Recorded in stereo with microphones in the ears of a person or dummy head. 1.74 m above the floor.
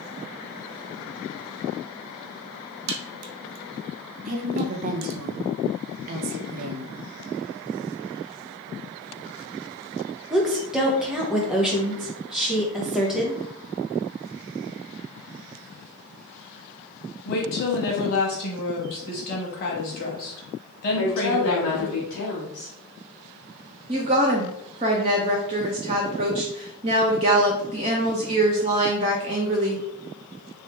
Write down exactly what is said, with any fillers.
Having never been to one, as he'd been. Looks don't count with oceans, she asserted. Wait till in everlasting robes this Democrat is dressed. Then I pray tell them how to read towns. You've got him, cried Ned Rector as Tad approached, now at a gallop, the animal's ears lying back angrily.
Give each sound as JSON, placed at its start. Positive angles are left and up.
{"t": 2.9, "sound": "a crack", "side_deg": -85, "distance_m": 0.7}
{"t": 4.2, "sound": "a woman speaking", "side_deg": -45, "distance_m": 0.5}
{"t": 10.3, "sound": "a woman speaking", "side_deg": 0, "distance_m": 0.9}
{"t": 17.2, "sound": "a woman speaking", "side_deg": 55, "distance_m": 1.1}
{"t": 20.9, "sound": "a woman speaking", "side_deg": 80, "distance_m": 1.0}
{"t": 23.9, "sound": "a woman speaking", "side_deg": -20, "distance_m": 0.6}